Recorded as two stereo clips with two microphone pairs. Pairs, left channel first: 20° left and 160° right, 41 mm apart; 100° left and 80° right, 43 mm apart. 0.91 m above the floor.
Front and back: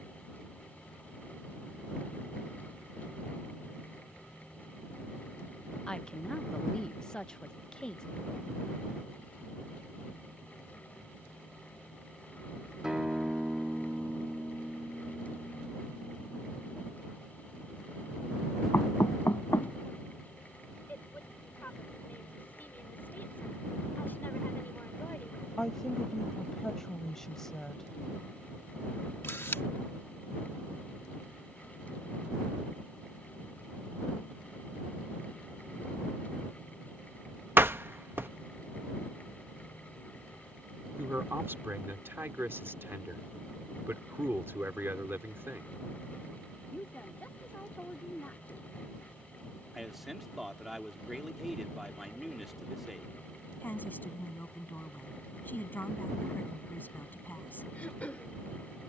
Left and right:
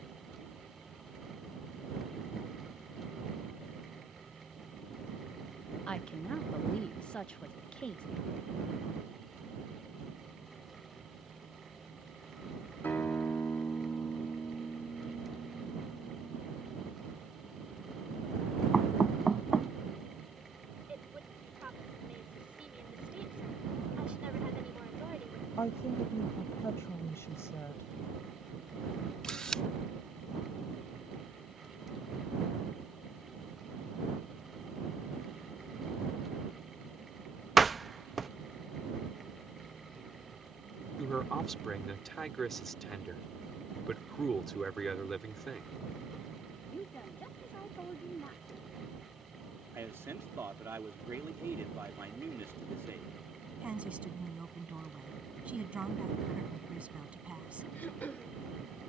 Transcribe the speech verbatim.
I cannot believe such was the case. I think it meant for petrol, she said. To her offspring, the tigress is tender, but cruel to every other living thing. You've done just as I told you not to. I have since thought that I was greatly aided by my newness to this age. Pansy stood in the open doorway. She had drawn back the curtain for Isabel to pass.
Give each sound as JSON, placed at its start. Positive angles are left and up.
{"t": 5.9, "sound": "a woman speaking", "azimuth_deg": 70}
{"t": 12.8, "sound": "a guitar", "azimuth_deg": 135}
{"t": 18.7, "sound": "knocking", "azimuth_deg": 10}
{"t": 20.9, "sound": "a woman speaking", "azimuth_deg": -15}
{"t": 25.6, "sound": "a woman speaking", "azimuth_deg": 100}
{"t": 29.2, "sound": "a camera shutter", "azimuth_deg": 30}
{"t": 37.6, "sound": "a door slam", "azimuth_deg": -165}
{"t": 41.0, "sound": "a man speaking", "azimuth_deg": -170}
{"t": 46.7, "sound": "a woman speaking", "azimuth_deg": 65}
{"t": 49.7, "sound": "a man speaking", "azimuth_deg": -75}
{"t": 53.6, "sound": "a woman speaking", "azimuth_deg": -15}
{"t": 57.8, "sound": "throat clearing", "azimuth_deg": 65}